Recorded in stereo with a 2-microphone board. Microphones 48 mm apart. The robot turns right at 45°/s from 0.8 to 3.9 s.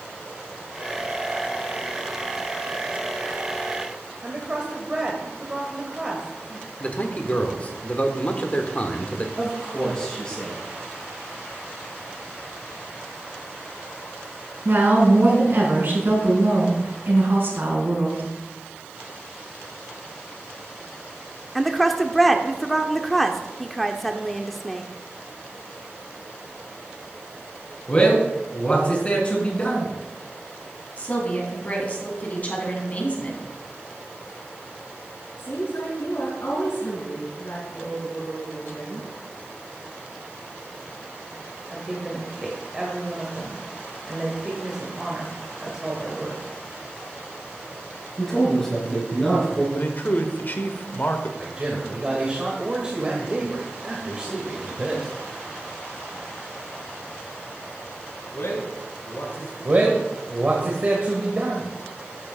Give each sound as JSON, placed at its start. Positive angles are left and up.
{"t": 4.2, "sound": "a woman speaking", "side_deg": -20, "distance_m": 1.8}
{"t": 6.8, "sound": "a man speaking", "side_deg": 30, "distance_m": 1.3}
{"t": 9.4, "sound": "a man speaking", "side_deg": 20, "distance_m": 7.0}
{"t": 14.7, "sound": "a woman speaking", "side_deg": -55, "distance_m": 4.5}
{"t": 21.6, "sound": "a woman speaking", "side_deg": 0, "distance_m": 0.9}
{"t": 27.9, "sound": "a man speaking", "side_deg": 30, "distance_m": 4.0}
{"t": 31.0, "sound": "a woman speaking", "side_deg": 35, "distance_m": 3.5}
{"t": 35.4, "sound": "a woman speaking", "side_deg": 65, "distance_m": 5.0}
{"t": 41.7, "sound": "a woman speaking", "side_deg": -10, "distance_m": 2.0}
{"t": 48.2, "sound": "a man speaking", "side_deg": 10, "distance_m": 5.5}
{"t": 49.8, "sound": "a man speaking", "side_deg": 45, "distance_m": 1.3}
{"t": 51.4, "sound": "a man speaking", "side_deg": -20, "distance_m": 1.9}
{"t": 58.3, "sound": "a man speaking", "side_deg": 80, "distance_m": 5.5}
{"t": 59.6, "sound": "a man speaking", "side_deg": -40, "distance_m": 1.7}